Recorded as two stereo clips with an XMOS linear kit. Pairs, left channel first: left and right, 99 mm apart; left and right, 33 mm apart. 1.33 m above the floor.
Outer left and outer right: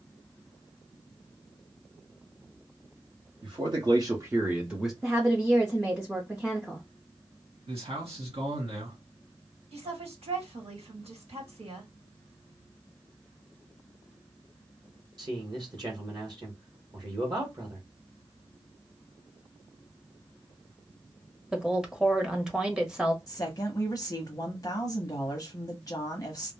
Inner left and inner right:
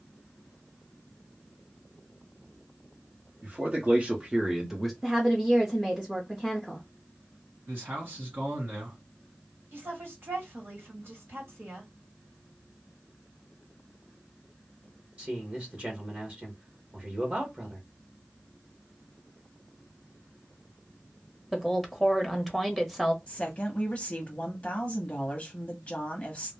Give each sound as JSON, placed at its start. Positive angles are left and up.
{"t": 3.4, "sound": "a man speaking", "side_deg": -55, "distance_m": 0.9}
{"t": 5.0, "sound": "a woman speaking", "side_deg": -10, "distance_m": 0.6}
{"t": 7.7, "sound": "a man speaking", "side_deg": -75, "distance_m": 1.8}
{"t": 9.7, "sound": "a woman speaking", "side_deg": -80, "distance_m": 1.6}
{"t": 15.2, "sound": "a man speaking", "side_deg": -45, "distance_m": 0.9}
{"t": 21.5, "sound": "a woman speaking", "side_deg": -5, "distance_m": 0.9}
{"t": 23.3, "sound": "a woman speaking", "side_deg": 35, "distance_m": 0.7}